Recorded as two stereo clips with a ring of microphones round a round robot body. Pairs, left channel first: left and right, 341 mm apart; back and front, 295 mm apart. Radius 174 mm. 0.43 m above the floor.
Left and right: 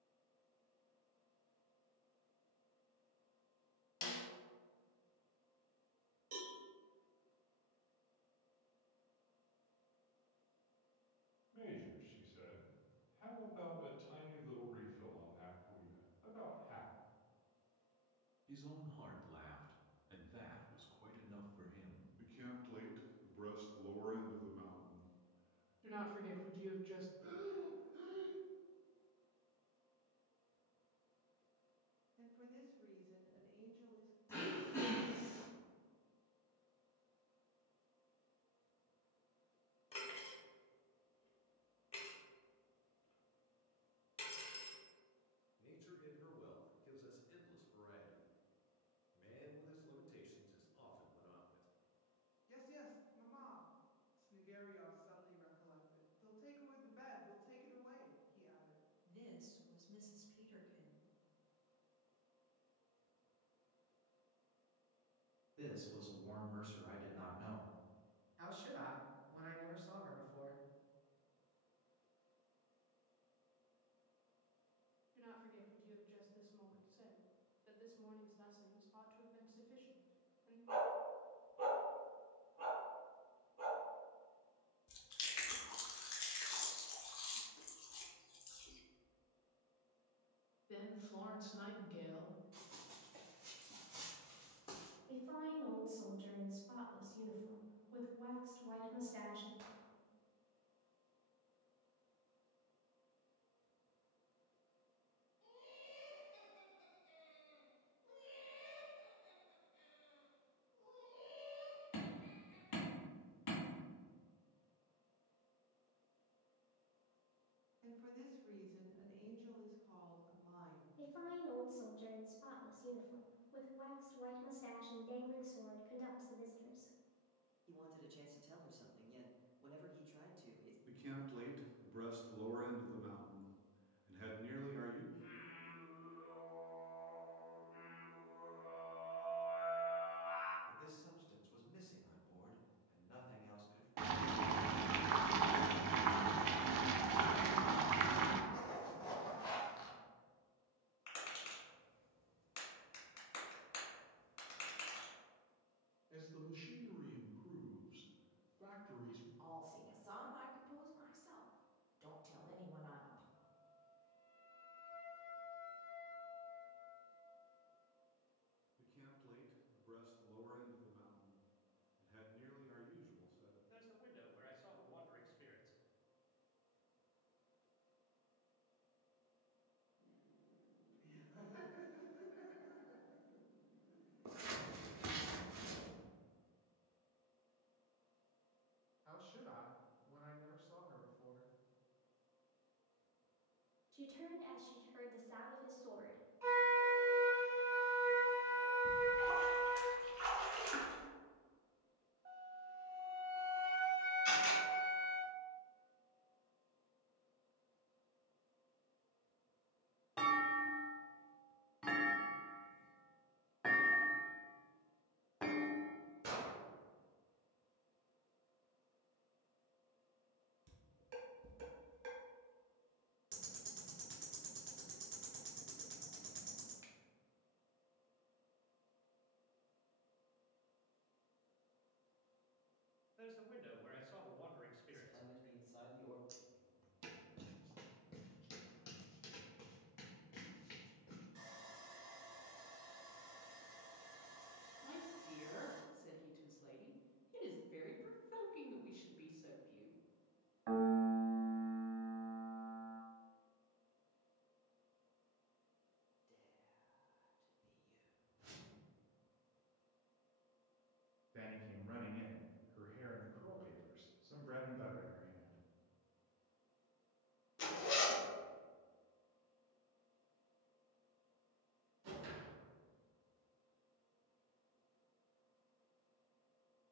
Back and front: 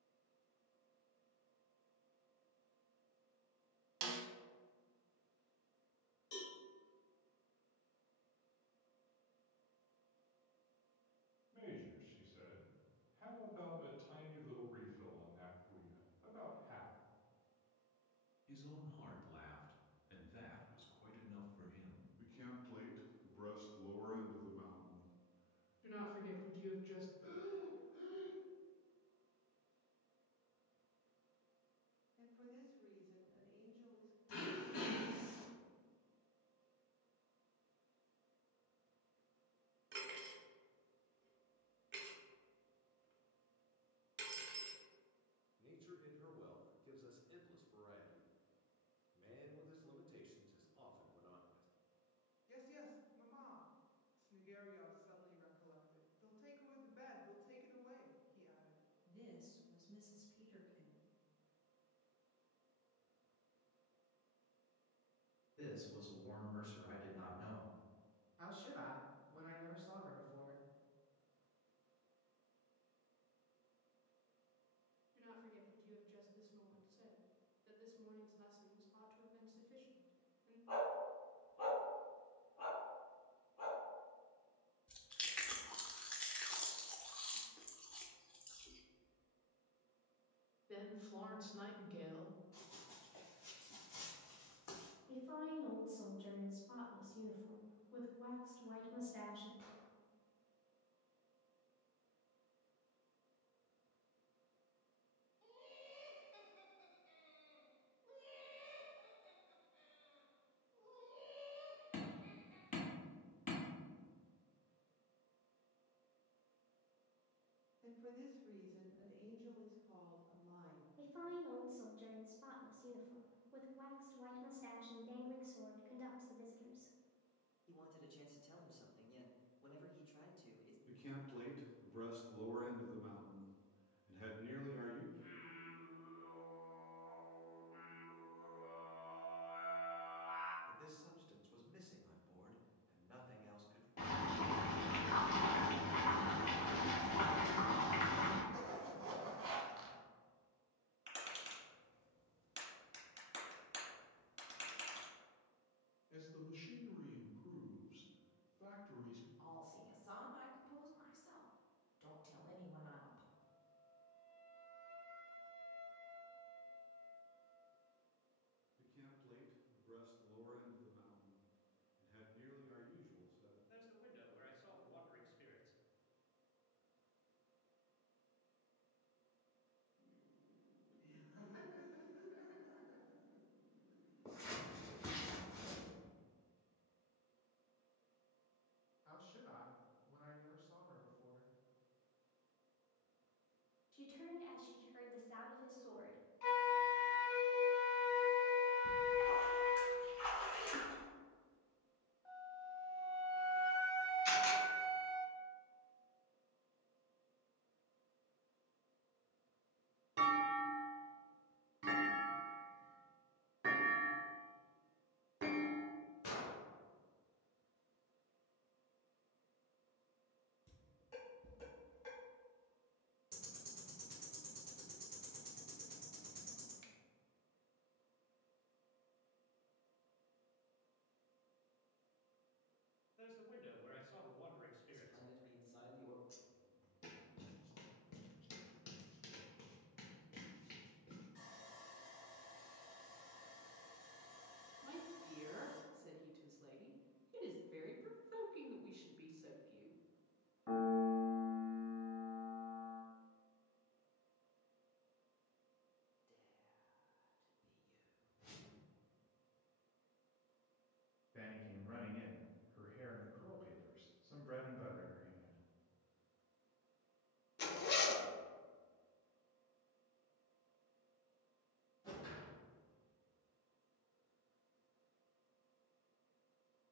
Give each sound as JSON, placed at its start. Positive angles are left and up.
{"t": 4.0, "sound": "a snare drum", "azimuth_deg": 20, "distance_m": 0.6}
{"t": 6.3, "sound": "a cowbell", "azimuth_deg": -155, "distance_m": 1.3}
{"t": 11.5, "sound": "a man speaking", "azimuth_deg": 80, "distance_m": 1.8}
{"t": 18.5, "sound": "a man speaking", "azimuth_deg": -155, "distance_m": 0.9}
{"t": 22.2, "sound": "a man speaking", "azimuth_deg": -110, "distance_m": 1.1}
{"t": 25.8, "sound": "a woman speaking", "azimuth_deg": -155, "distance_m": 1.1}
{"t": 27.2, "sound": "breathing", "azimuth_deg": -135, "distance_m": 1.2}
{"t": 32.2, "sound": "a woman speaking", "azimuth_deg": -140, "distance_m": 1.8}
{"t": 34.3, "sound": "throat clearing", "azimuth_deg": 175, "distance_m": 1.0}
{"t": 39.9, "sound": "cutlery clinking", "azimuth_deg": 25, "distance_m": 0.7}
{"t": 45.6, "sound": "a man speaking", "azimuth_deg": 65, "distance_m": 0.9}
{"t": 52.5, "sound": "a woman speaking", "azimuth_deg": 135, "distance_m": 1.2}
{"t": 59.0, "sound": "a woman speaking", "azimuth_deg": -100, "distance_m": 1.9}
{"t": 65.6, "sound": "a man speaking", "azimuth_deg": -120, "distance_m": 1.6}
{"t": 68.4, "sound": "a man speaking", "azimuth_deg": -65, "distance_m": 1.2}
{"t": 75.2, "sound": "a woman speaking", "azimuth_deg": -10, "distance_m": 0.8}
{"t": 80.7, "sound": "a dog barking", "azimuth_deg": -145, "distance_m": 1.8}
{"t": 84.9, "sound": "chewing", "azimuth_deg": 95, "distance_m": 0.7}
{"t": 90.7, "sound": "a woman speaking", "azimuth_deg": 85, "distance_m": 1.3}
{"t": 92.5, "sound": "running footsteps", "azimuth_deg": -130, "distance_m": 1.8}
{"t": 95.1, "sound": "a woman speaking", "azimuth_deg": -90, "distance_m": 1.8}
{"t": 99.6, "sound": "an explosion", "azimuth_deg": -95, "distance_m": 0.6}
{"t": 105.4, "sound": "laughter", "azimuth_deg": 95, "distance_m": 1.8}
{"t": 111.9, "sound": "hammering", "azimuth_deg": 115, "distance_m": 1.6}
{"t": 117.8, "sound": "a woman speaking", "azimuth_deg": -75, "distance_m": 1.5}
{"t": 121.0, "sound": "a woman speaking", "azimuth_deg": 80, "distance_m": 0.8}
{"t": 127.7, "sound": "a man speaking", "azimuth_deg": -135, "distance_m": 0.8}
{"t": 130.9, "sound": "a man speaking", "azimuth_deg": -125, "distance_m": 0.9}
{"t": 135.1, "sound": "singing", "azimuth_deg": 105, "distance_m": 1.5}
{"t": 140.7, "sound": "a man speaking", "azimuth_deg": 85, "distance_m": 1.3}
{"t": 144.0, "sound": "boiling", "azimuth_deg": -115, "distance_m": 0.5}
{"t": 148.5, "sound": "a zipper", "azimuth_deg": 15, "distance_m": 0.8}
{"t": 151.1, "sound": "tapping", "azimuth_deg": 65, "distance_m": 1.5}
{"t": 156.1, "sound": "a man speaking", "azimuth_deg": -150, "distance_m": 1.3}
{"t": 159.4, "sound": "a woman speaking", "azimuth_deg": -170, "distance_m": 1.6}
{"t": 163.3, "sound": "a flute", "azimuth_deg": 100, "distance_m": 1.4}
{"t": 168.8, "sound": "a man speaking", "azimuth_deg": -40, "distance_m": 1.3}
{"t": 173.7, "sound": "a man speaking", "azimuth_deg": 160, "distance_m": 0.9}
{"t": 180.0, "sound": "laughter", "azimuth_deg": 165, "distance_m": 1.7}
{"t": 184.2, "sound": "scissors", "azimuth_deg": -105, "distance_m": 0.9}
{"t": 189.1, "sound": "a man speaking", "azimuth_deg": 180, "distance_m": 1.3}
{"t": 193.9, "sound": "a woman speaking", "azimuth_deg": -160, "distance_m": 1.0}
{"t": 196.4, "sound": "a flute", "azimuth_deg": -170, "distance_m": 0.6}
{"t": 198.8, "sound": "a splash", "azimuth_deg": -115, "distance_m": 1.1}
{"t": 202.2, "sound": "a flute", "azimuth_deg": -90, "distance_m": 0.9}
{"t": 204.2, "sound": "a camera shutter", "azimuth_deg": 125, "distance_m": 1.5}
{"t": 210.2, "sound": "a clunk", "azimuth_deg": 5, "distance_m": 0.8}
{"t": 216.2, "sound": "an explosion", "azimuth_deg": -155, "distance_m": 1.6}
{"t": 220.7, "sound": "dishes clattering", "azimuth_deg": -100, "distance_m": 1.2}
{"t": 223.3, "sound": "ticking", "azimuth_deg": -65, "distance_m": 1.6}
{"t": 226.8, "sound": "a finger snap", "azimuth_deg": -15, "distance_m": 0.6}
{"t": 233.2, "sound": "a man speaking", "azimuth_deg": 175, "distance_m": 0.9}
{"t": 234.9, "sound": "a man speaking", "azimuth_deg": 125, "distance_m": 1.3}
{"t": 236.3, "sound": "footsteps", "azimuth_deg": -95, "distance_m": 0.9}
{"t": 241.3, "sound": "sawing", "azimuth_deg": -130, "distance_m": 1.4}
{"t": 244.8, "sound": "a woman speaking", "azimuth_deg": 35, "distance_m": 1.0}
{"t": 250.7, "sound": "a piano", "azimuth_deg": -100, "distance_m": 0.6}
{"t": 256.3, "sound": "whispering", "azimuth_deg": 110, "distance_m": 0.7}
{"t": 258.4, "sound": "a whoosh", "azimuth_deg": -125, "distance_m": 1.2}
{"t": 261.3, "sound": "a man speaking", "azimuth_deg": -100, "distance_m": 1.1}
{"t": 267.6, "sound": "a zipper", "azimuth_deg": 135, "distance_m": 0.5}
{"t": 272.0, "sound": "a whoosh", "azimuth_deg": -105, "distance_m": 1.6}